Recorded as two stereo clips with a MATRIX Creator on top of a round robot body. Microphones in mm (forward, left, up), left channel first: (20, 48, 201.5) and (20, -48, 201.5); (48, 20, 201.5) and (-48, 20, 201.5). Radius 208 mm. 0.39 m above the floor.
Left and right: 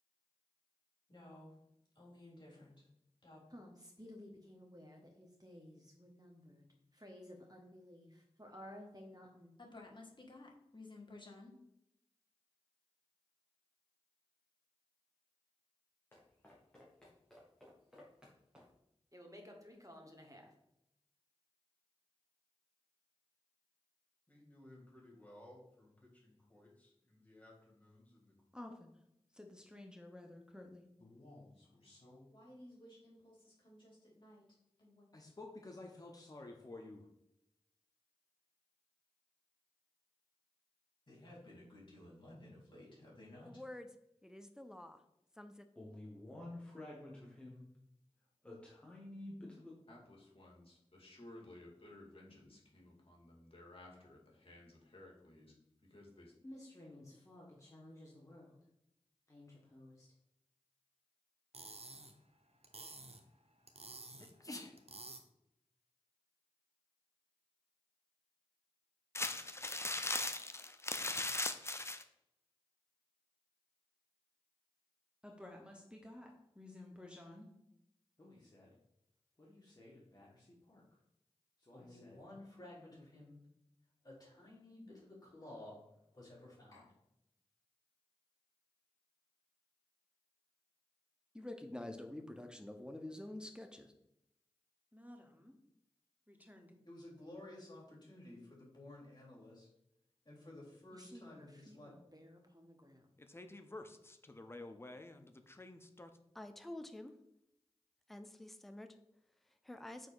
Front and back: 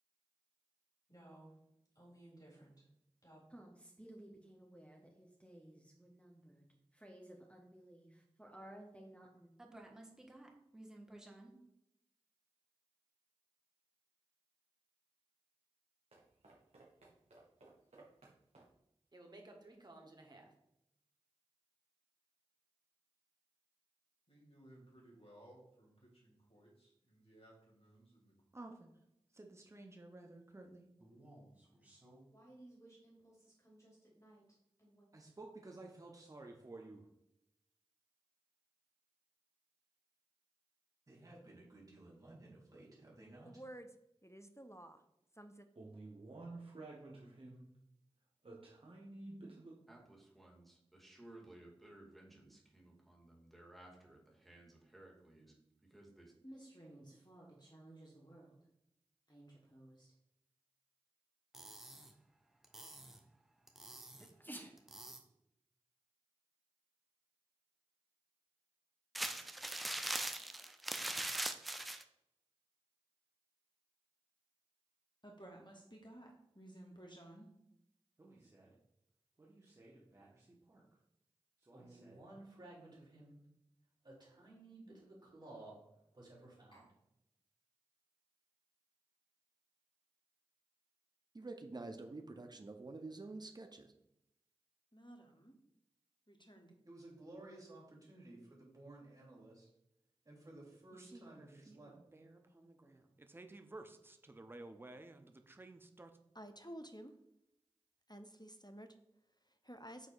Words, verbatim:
No, only indifferent. Dull. Tom speedily became aware that his days were numbered. Phrase of unbelief for Ara Thingnaten. A brat must be got, resumed Prejean. It will make up three columns and a half. We knew him pretty well from pitching quoits in the afternoons in the... Often, said the stranger rather curtly. The walls were so... Why these wish impulses come just at night, and when... I spoke because I felt sorry for you. They have been a good deal in London of late, have they not? Words, it is the law. Some say... Only one fragment of him, a tiny bit of the... Hapless ones, assuredly a bitter vengeance came upon them thereafter at the hands of Heracles, because they... Miss Raymond's fog challenges the world, I interposed. A brat must be got, resumed Prejean. So he said, what do you say to Battersea Park? So I said, one fragment of him, a tiny bit of the claw, was ever found. He recognized a reproduction of one of his own sketches. Madam, returned... It was a glorious opportunity for the born analyst, and for the first time in his life... bare upon the ground. It's eighty versts to the railway, and the train starts... I told him... Annesley stammered. Her eyes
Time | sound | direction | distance
1.1 | a woman speaking | 50° left | 4 m
3.5 | a woman speaking | 70° right | 1.3 m
9.6 | a woman speaking | 100° left | 1.8 m
16.1 | footsteps | 160° left | 2 m
19.1 | a man speaking | 140° right | 1.7 m
24.3 | a man speaking | 15° left | 3 m
28.5 | a woman speaking | 165° right | 1.2 m
31.0 | a man speaking | 105° left | 4 m
32.3 | a woman speaking | 55° left | 3 m
35.1 | a man speaking | 135° left | 1.1 m
41.1 | a man speaking | 130° left | 3.5 m
43.5 | a woman speaking | 15° right | 0.9 m
45.8 | a man speaking | 170° left | 1.6 m
49.9 | a man speaking | 90° left | 2.5 m
56.4 | a woman speaking | 35° left | 1.9 m
61.5 | cutlery clinking | 95° right | 0.9 m
64.2 | a sneeze | 60° left | 1.4 m
69.2 | crumpling | 90° left | 0.8 m
75.2 | a woman speaking | 15° right | 1.4 m
78.2 | a man speaking | 130° left | 1.8 m
81.7 | a man speaking | 140° left | 5 m
86.7 | tapping | 35° left | 5 m
91.3 | a man speaking | 170° right | 0.9 m
94.9 | a woman speaking | 20° right | 1.4 m
96.8 | a man speaking | 130° left | 3.5 m
100.9 | a woman speaking | 125° right | 1.3 m
103.2 | a man speaking | 130° left | 1.0 m
106.3 | a woman speaking | straight ahead | 0.9 m